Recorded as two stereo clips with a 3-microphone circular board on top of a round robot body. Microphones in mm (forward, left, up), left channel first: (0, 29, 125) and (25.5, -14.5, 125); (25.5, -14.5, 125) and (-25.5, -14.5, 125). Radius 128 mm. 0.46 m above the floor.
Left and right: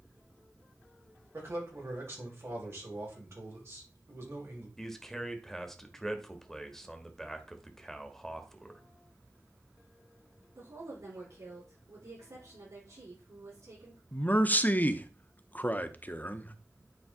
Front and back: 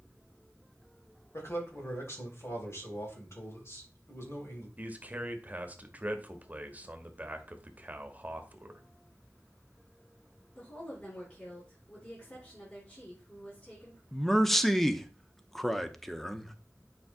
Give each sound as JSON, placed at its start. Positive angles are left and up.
{"t": 1.3, "sound": "a man speaking", "azimuth_deg": -25, "distance_m": 4.0}
{"t": 4.8, "sound": "a man speaking", "azimuth_deg": -165, "distance_m": 1.5}
{"t": 10.6, "sound": "a woman speaking", "azimuth_deg": -65, "distance_m": 6.5}
{"t": 14.1, "sound": "a man speaking", "azimuth_deg": 80, "distance_m": 1.0}